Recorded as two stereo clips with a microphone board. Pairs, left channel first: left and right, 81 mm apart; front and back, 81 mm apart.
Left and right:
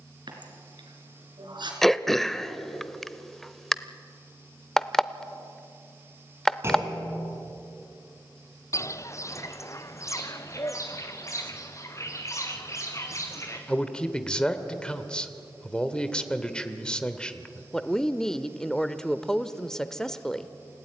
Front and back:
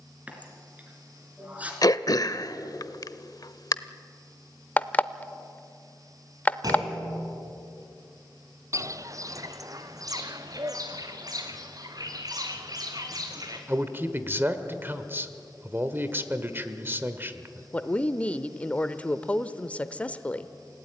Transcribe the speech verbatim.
I would keep exact accounts of all the expenditure you sanctioned. What we need in order to oppose them successfully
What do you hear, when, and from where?
0.3 s a running tap: 110° right, 3.5 m
1.8 s throat clearing: 5° left, 0.7 m
4.8 s an alarm clock: 15° left, 0.6 m
6.6 s a clunk: 145° right, 4.5 m
8.7 s footsteps: 135° left, 0.7 m; by 13.6 s 140° left, 4 m
13.7 s a man speaking: 155° left, 1.4 m
17.7 s a woman speaking: 20° left, 0.8 m